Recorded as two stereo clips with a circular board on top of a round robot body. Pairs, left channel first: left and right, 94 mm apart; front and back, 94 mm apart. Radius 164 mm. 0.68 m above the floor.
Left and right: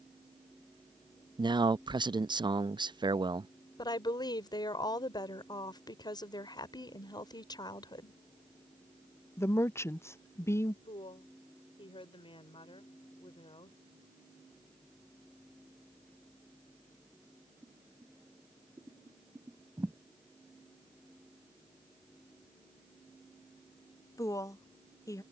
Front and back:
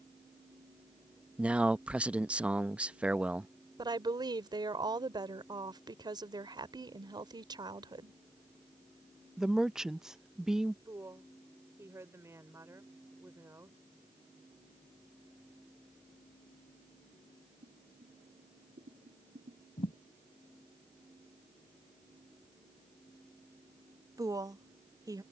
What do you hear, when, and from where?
1.4 s a man speaking: 105° right
3.8 s a woman speaking: 135° left
9.4 s a woman speaking: 105° left
10.8 s a woman speaking: 120° left
17.6 s boiling: 160° right
19.8 s a thud: 20° right
24.2 s a woman speaking: 135° left